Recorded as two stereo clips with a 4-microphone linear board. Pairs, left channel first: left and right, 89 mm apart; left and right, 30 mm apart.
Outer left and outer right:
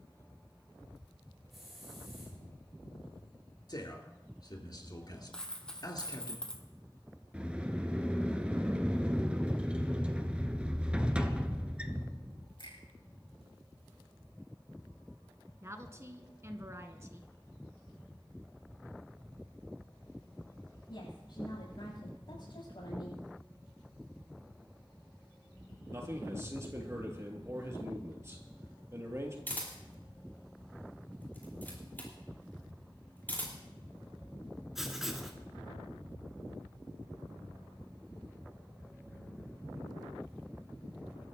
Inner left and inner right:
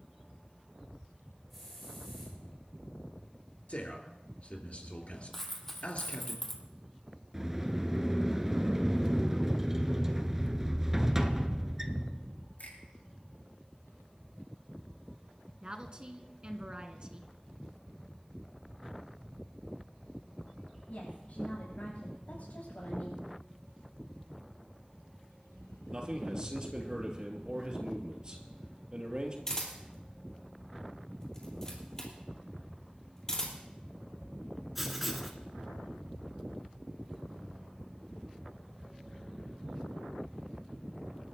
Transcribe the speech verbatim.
"Sarah," said Missus Oldcastle, "ask Captain..." Novelty and variety. Yes, she nodded brightly. That's just what I mean. Nothing has since been heard of him or his movements. An arrangement.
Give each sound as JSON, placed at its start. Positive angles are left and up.
{"t": 1.5, "sound": "a hiss", "side_deg": 0, "distance_m": 9.5}
{"t": 3.7, "sound": "a man speaking", "side_deg": 50, "distance_m": 3.0}
{"t": 5.3, "sound": "a dropped coin", "side_deg": 10, "distance_m": 2.0}
{"t": 7.3, "sound": "a sliding door", "side_deg": -15, "distance_m": 1.1}
{"t": 12.6, "sound": "a finger snap", "side_deg": 65, "distance_m": 5.5}
{"t": 15.6, "sound": "a woman speaking", "side_deg": -30, "distance_m": 1.3}
{"t": 20.9, "sound": "a woman speaking", "side_deg": 60, "distance_m": 8.5}
{"t": 25.9, "sound": "a man speaking", "side_deg": -30, "distance_m": 3.0}
{"t": 29.5, "sound": "a camera shutter", "side_deg": 20, "distance_m": 4.0}
{"t": 34.8, "sound": "writing", "side_deg": -5, "distance_m": 2.0}